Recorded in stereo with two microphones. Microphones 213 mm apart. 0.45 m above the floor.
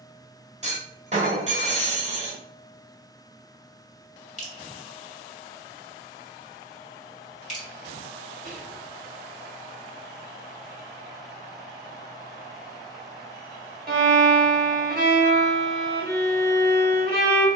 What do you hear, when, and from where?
0.6 s a clunk: 35° right (ahead or behind), 1.9 m
4.4 s dripping: 35° left (ahead or behind), 2.5 m
8.4 s whispering: 40° right (ahead or behind), 0.9 m
13.9 s a violin: 45° right (ahead or behind), 1.2 m